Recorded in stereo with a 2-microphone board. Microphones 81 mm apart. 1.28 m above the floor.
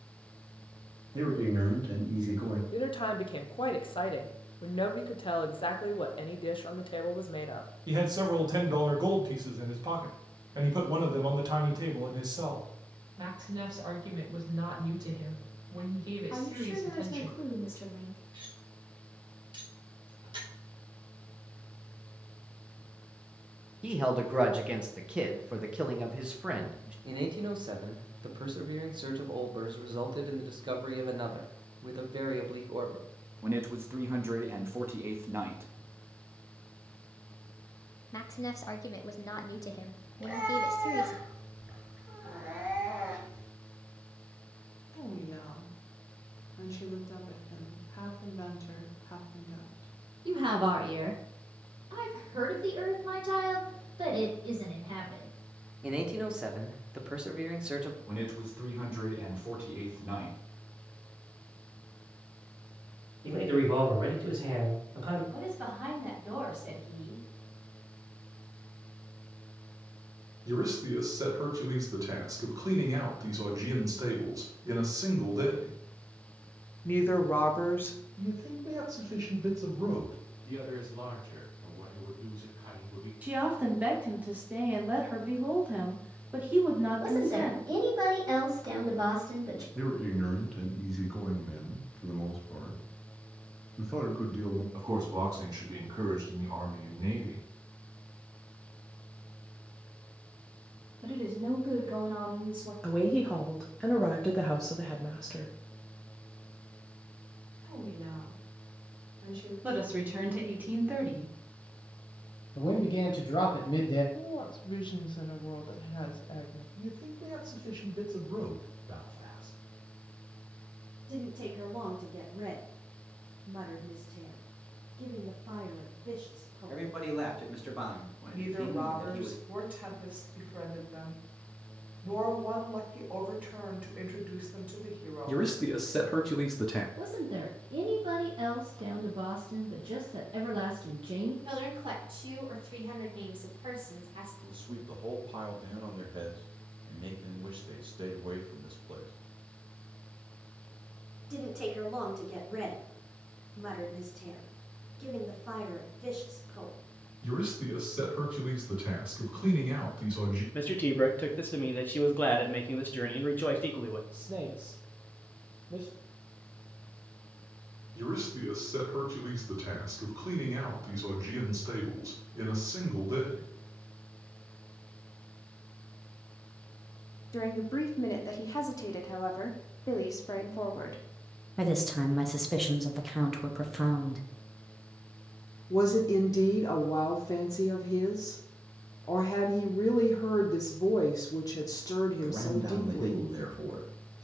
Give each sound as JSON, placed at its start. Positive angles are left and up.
{"t": 1.1, "sound": "a man speaking", "side_deg": -50, "distance_m": 1.6}
{"t": 2.7, "sound": "a woman speaking", "side_deg": 80, "distance_m": 0.6}
{"t": 7.9, "sound": "a man speaking", "side_deg": -55, "distance_m": 1.1}
{"t": 13.2, "sound": "a woman speaking", "side_deg": -55, "distance_m": 1.5}
{"t": 16.3, "sound": "a woman speaking", "side_deg": 30, "distance_m": 1.1}
{"t": 18.3, "sound": "cutlery clinking", "side_deg": -70, "distance_m": 1.1}
{"t": 23.8, "sound": "a man speaking", "side_deg": -10, "distance_m": 0.8}
{"t": 27.1, "sound": "a man speaking", "side_deg": -65, "distance_m": 0.7}
{"t": 33.4, "sound": "a man speaking", "side_deg": -30, "distance_m": 0.7}
{"t": 38.1, "sound": "a woman speaking", "side_deg": 40, "distance_m": 0.5}
{"t": 40.2, "sound": "a cat meowing", "side_deg": -15, "distance_m": 2.5}
{"t": 44.9, "sound": "a woman speaking", "side_deg": 35, "distance_m": 0.9}
{"t": 50.2, "sound": "a woman speaking", "side_deg": -75, "distance_m": 1.0}
{"t": 51.9, "sound": "a woman speaking", "side_deg": -70, "distance_m": 1.5}
{"t": 55.8, "sound": "a man speaking", "side_deg": -10, "distance_m": 0.8}
{"t": 58.1, "sound": "a man speaking", "side_deg": -15, "distance_m": 1.9}
{"t": 63.2, "sound": "a man speaking", "side_deg": -65, "distance_m": 2.0}
{"t": 65.3, "sound": "a woman speaking", "side_deg": -10, "distance_m": 1.9}
{"t": 70.5, "sound": "a man speaking", "side_deg": -40, "distance_m": 1.4}
{"t": 76.8, "sound": "a woman speaking", "side_deg": 25, "distance_m": 0.6}
{"t": 78.2, "sound": "a man speaking", "side_deg": -35, "distance_m": 1.6}
{"t": 80.5, "sound": "a man speaking", "side_deg": -60, "distance_m": 2.0}
{"t": 83.2, "sound": "a woman speaking", "side_deg": -15, "distance_m": 1.2}
{"t": 87.0, "sound": "a woman speaking", "side_deg": -50, "distance_m": 1.8}
{"t": 89.8, "sound": "a man speaking", "side_deg": 0, "distance_m": 1.2}
{"t": 94.7, "sound": "a man speaking", "side_deg": -50, "distance_m": 2.0}
{"t": 101.0, "sound": "a woman speaking", "side_deg": -75, "distance_m": 1.6}
{"t": 102.8, "sound": "a woman speaking", "side_deg": 5, "distance_m": 0.6}
{"t": 107.6, "sound": "a woman speaking", "side_deg": -70, "distance_m": 2.0}
{"t": 109.6, "sound": "a woman speaking", "side_deg": -20, "distance_m": 1.1}
{"t": 112.5, "sound": "a man speaking", "side_deg": 55, "distance_m": 0.8}
{"t": 114.1, "sound": "a woman speaking", "side_deg": 70, "distance_m": 0.7}
{"t": 116.8, "sound": "a man speaking", "side_deg": -75, "distance_m": 1.4}
{"t": 121.1, "sound": "a woman speaking", "side_deg": -70, "distance_m": 0.9}
{"t": 126.7, "sound": "a man speaking", "side_deg": -5, "distance_m": 1.2}
{"t": 128.3, "sound": "a woman speaking", "side_deg": -15, "distance_m": 1.6}
{"t": 135.3, "sound": "a man speaking", "side_deg": 5, "distance_m": 0.5}
{"t": 137.0, "sound": "a woman speaking", "side_deg": -80, "distance_m": 0.7}
{"t": 141.4, "sound": "a woman speaking", "side_deg": -80, "distance_m": 1.7}
{"t": 144.4, "sound": "a man speaking", "side_deg": -75, "distance_m": 1.1}
{"t": 151.3, "sound": "a woman speaking", "side_deg": -5, "distance_m": 1.7}
{"t": 157.2, "sound": "a man speaking", "side_deg": -15, "distance_m": 2.0}
{"t": 160.5, "sound": "a man speaking", "side_deg": 20, "distance_m": 0.7}
{"t": 164.1, "sound": "a man speaking", "side_deg": -20, "distance_m": 0.6}
{"t": 167.9, "sound": "a man speaking", "side_deg": -40, "distance_m": 1.6}
{"t": 177.3, "sound": "a woman speaking", "side_deg": 40, "distance_m": 0.7}
{"t": 181.6, "sound": "a woman speaking", "side_deg": 0, "distance_m": 0.7}
{"t": 185.7, "sound": "a woman speaking", "side_deg": 40, "distance_m": 0.5}
{"t": 192.2, "sound": "a man speaking", "side_deg": -55, "distance_m": 1.2}